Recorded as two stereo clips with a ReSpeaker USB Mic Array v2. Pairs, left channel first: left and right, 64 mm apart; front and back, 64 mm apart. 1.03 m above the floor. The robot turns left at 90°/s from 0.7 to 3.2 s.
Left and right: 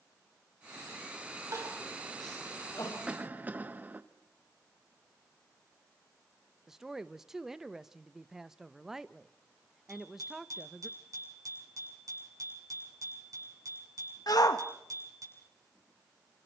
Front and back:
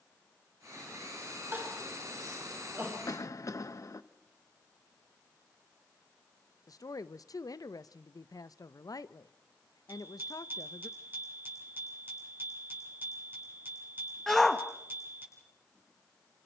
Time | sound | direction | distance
1.5 | crying | 125° right | 6.5 m
3.1 | a cough | 15° right | 0.9 m
6.7 | a woman speaking | 5° right | 0.7 m
9.9 | a bicycle bell | 120° right | 7.5 m
14.3 | a shout | 85° left | 1.0 m